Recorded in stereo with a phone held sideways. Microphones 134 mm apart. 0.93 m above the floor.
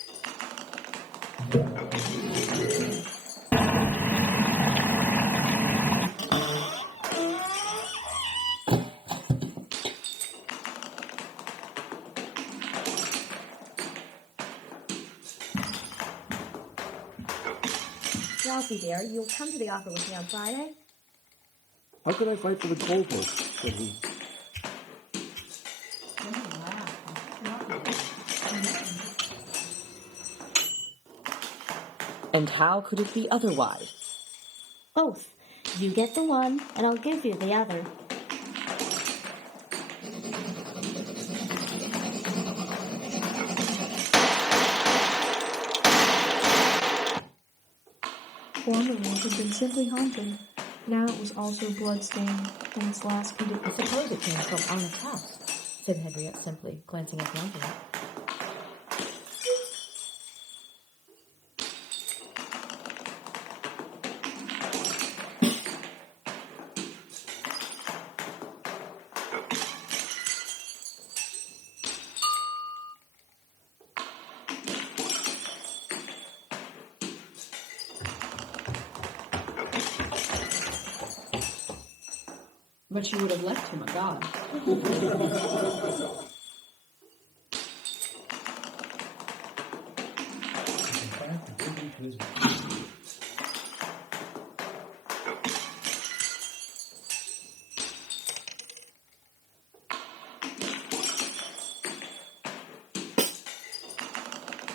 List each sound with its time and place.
1.4 s a toilet flushing: 35° left (ahead or behind), 3.5 m
3.5 s boiling: 10° left (ahead or behind), 1.0 m
6.2 s a cupboard door: 60° left (ahead or behind), 1.7 m
8.7 s a thud: 40° right (ahead or behind), 0.9 m
15.5 s footsteps: 25° left (ahead or behind), 3.5 m; by 18.3 s 15° left (ahead or behind), 5 m
18.4 s a woman speaking: 20° left (ahead or behind), 1.3 m
22.1 s a man speaking: 60° left (ahead or behind), 0.8 m
23.7 s a whoosh: 80° left, 2.5 m
26.2 s a woman speaking: 30° left (ahead or behind), 5 m
29.2 s a microwave: 50° left (ahead or behind), 7.5 m
32.3 s a man speaking: 40° right (ahead or behind), 0.6 m
35.0 s a woman speaking: 55° left (ahead or behind), 0.9 m
40.0 s writing: 5° left (ahead or behind), 5 m
44.1 s a gunshot: 5° right (ahead or behind), 0.6 m
48.7 s a woman speaking: 50° left (ahead or behind), 1.6 m
53.6 s a woman speaking: 40° left (ahead or behind), 1.1 m
59.5 s a flute: 45° left (ahead or behind), 7.5 m
65.4 s a snare drum: 60° left (ahead or behind), 6 m
72.2 s a bell: 40° left (ahead or behind), 0.6 m
78.0 s running footsteps: 70° left (ahead or behind), 3 m; by 81.9 s 35° left (ahead or behind), 1.4 m
82.9 s a woman speaking: 45° right (ahead or behind), 1.1 m
84.5 s laughter: 45° left (ahead or behind), 1.2 m
90.9 s a man speaking: 65° left (ahead or behind), 4 m
92.3 s a door slam: 45° left (ahead or behind), 6.5 m
98.3 s a dropped coin: 60° right (ahead or behind), 1.1 m
103.2 s a snare drum: 65° right (ahead or behind), 0.6 m